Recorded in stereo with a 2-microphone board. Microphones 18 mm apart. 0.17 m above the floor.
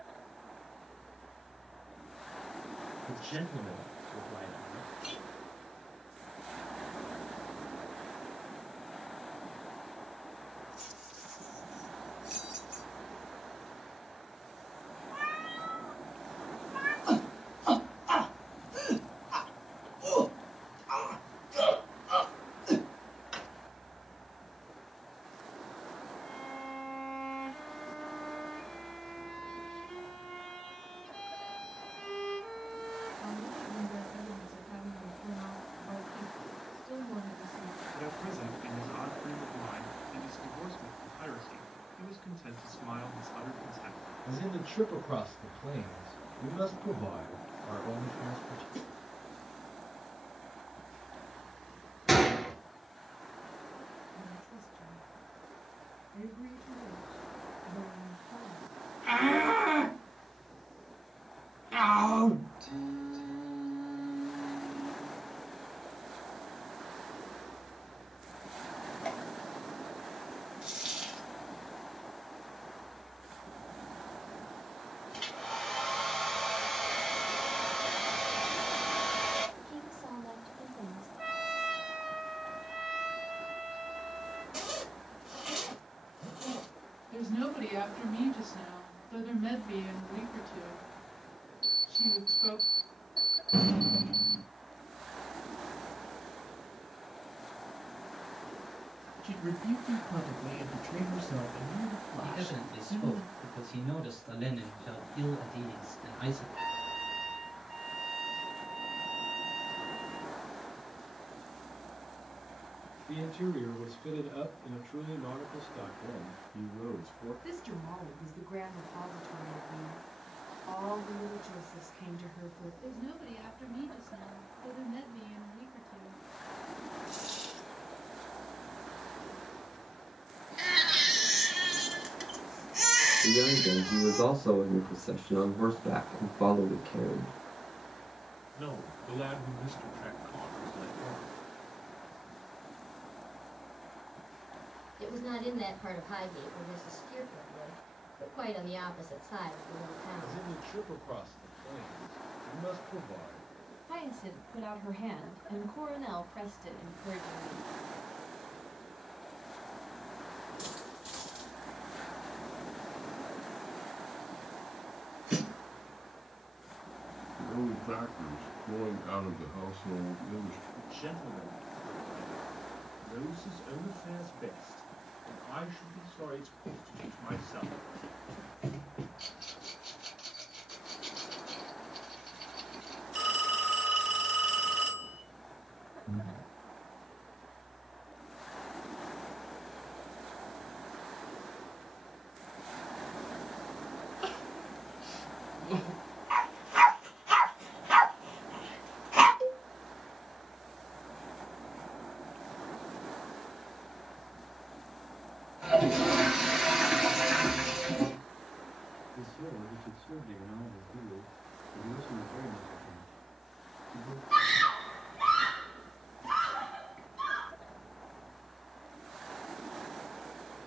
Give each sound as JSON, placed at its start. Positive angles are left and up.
{"t": 3.1, "sound": "a man speaking", "side_deg": -50, "distance_m": 2.0}
{"t": 5.0, "sound": "a clink", "side_deg": -50, "distance_m": 0.9}
{"t": 10.8, "sound": "keys jangling", "side_deg": -35, "distance_m": 1.1}
{"t": 15.1, "sound": "a cat meowing", "side_deg": -50, "distance_m": 0.7}
{"t": 17.1, "sound": "a shout", "side_deg": 20, "distance_m": 1.6}
{"t": 23.3, "sound": "a drawer", "side_deg": -45, "distance_m": 0.9}
{"t": 26.2, "sound": "a violin", "side_deg": 45, "distance_m": 1.2}
{"t": 33.2, "sound": "a woman speaking", "side_deg": -25, "distance_m": 2.0}
{"t": 38.0, "sound": "a man speaking", "side_deg": -10, "distance_m": 2.0}
{"t": 44.2, "sound": "a man speaking", "side_deg": 20, "distance_m": 1.2}
{"t": 48.7, "sound": "a snare drum", "side_deg": -15, "distance_m": 1.6}
{"t": 52.1, "sound": "a gunshot", "side_deg": 0, "distance_m": 0.6}
{"t": 54.1, "sound": "a woman speaking", "side_deg": -55, "distance_m": 2.5}
{"t": 59.1, "sound": "a shout", "side_deg": -25, "distance_m": 1.1}
{"t": 62.6, "sound": "singing", "side_deg": -60, "distance_m": 0.7}
{"t": 69.0, "sound": "dripping", "side_deg": 60, "distance_m": 0.9}
{"t": 70.6, "sound": "a dropped coin", "side_deg": -60, "distance_m": 1.1}
{"t": 75.1, "sound": "a hair dryer", "side_deg": 25, "distance_m": 1.0}
{"t": 79.6, "sound": "a woman speaking", "side_deg": -35, "distance_m": 1.8}
{"t": 81.2, "sound": "a trumpet", "side_deg": -45, "distance_m": 1.8}
{"t": 84.5, "sound": "a zipper", "side_deg": -30, "distance_m": 1.6}
{"t": 87.1, "sound": "a woman speaking", "side_deg": 5, "distance_m": 1.7}
{"t": 91.6, "sound": "an alarm clock", "side_deg": 0, "distance_m": 0.7}
{"t": 93.5, "sound": "an explosion", "side_deg": -20, "distance_m": 1.4}
{"t": 99.2, "sound": "a woman speaking", "side_deg": -15, "distance_m": 1.8}
{"t": 102.2, "sound": "a man speaking", "side_deg": -35, "distance_m": 2.0}
{"t": 106.5, "sound": "a trumpet", "side_deg": -50, "distance_m": 1.3}
{"t": 113.1, "sound": "a man speaking", "side_deg": -25, "distance_m": 1.6}
{"t": 116.0, "sound": "a man speaking", "side_deg": 30, "distance_m": 1.5}
{"t": 117.4, "sound": "a woman speaking", "side_deg": -25, "distance_m": 1.2}
{"t": 122.8, "sound": "a woman speaking", "side_deg": -20, "distance_m": 1.1}
{"t": 127.1, "sound": "a dropped coin", "side_deg": -40, "distance_m": 1.3}
{"t": 130.6, "sound": "a baby crying", "side_deg": -20, "distance_m": 0.5}
{"t": 133.2, "sound": "a man speaking", "side_deg": -20, "distance_m": 1.5}
{"t": 138.6, "sound": "a man speaking", "side_deg": -25, "distance_m": 1.6}
{"t": 145.0, "sound": "a woman speaking", "side_deg": 20, "distance_m": 1.0}
{"t": 150.2, "sound": "a man speaking", "side_deg": -15, "distance_m": 1.1}
{"t": 153.9, "sound": "a woman speaking", "side_deg": -15, "distance_m": 1.0}
{"t": 160.6, "sound": "a dropped coin", "side_deg": -65, "distance_m": 1.8}
{"t": 165.3, "sound": "a snare drum", "side_deg": -50, "distance_m": 2.0}
{"t": 167.4, "sound": "a man speaking", "side_deg": -5, "distance_m": 1.4}
{"t": 170.8, "sound": "a man speaking", "side_deg": -35, "distance_m": 1.5}
{"t": 176.7, "sound": "running footsteps", "side_deg": 0, "distance_m": 0.8}
{"t": 179.2, "sound": "a rattle", "side_deg": -35, "distance_m": 1.7}
{"t": 183.1, "sound": "a phone ringing", "side_deg": -45, "distance_m": 1.9}
{"t": 186.1, "sound": "breathing", "side_deg": -10, "distance_m": 1.2}
{"t": 194.2, "sound": "crying", "side_deg": -5, "distance_m": 0.8}
{"t": 196.3, "sound": "a dog barking", "side_deg": -75, "distance_m": 1.2}
{"t": 199.4, "sound": "a cowbell", "side_deg": -10, "distance_m": 0.6}
{"t": 205.6, "sound": "a toilet flushing", "side_deg": -40, "distance_m": 0.9}
{"t": 209.2, "sound": "a man speaking", "side_deg": -30, "distance_m": 1.4}
{"t": 214.3, "sound": "a scream", "side_deg": 15, "distance_m": 1.4}